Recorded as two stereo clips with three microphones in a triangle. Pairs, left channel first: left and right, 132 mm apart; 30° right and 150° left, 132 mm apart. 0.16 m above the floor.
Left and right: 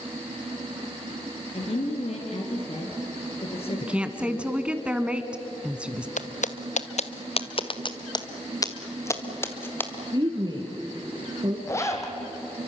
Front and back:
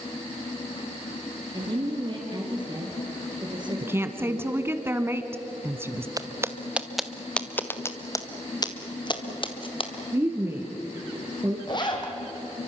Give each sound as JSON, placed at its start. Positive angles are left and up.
{"t": 1.5, "sound": "a woman speaking", "azimuth_deg": 110, "distance_m": 2.5}
{"t": 3.8, "sound": "a woman speaking", "azimuth_deg": -160, "distance_m": 1.4}
{"t": 6.2, "sound": "footsteps", "azimuth_deg": 90, "distance_m": 1.2}
{"t": 10.1, "sound": "a woman speaking", "azimuth_deg": -140, "distance_m": 2.5}
{"t": 11.7, "sound": "a zipper", "azimuth_deg": 20, "distance_m": 2.5}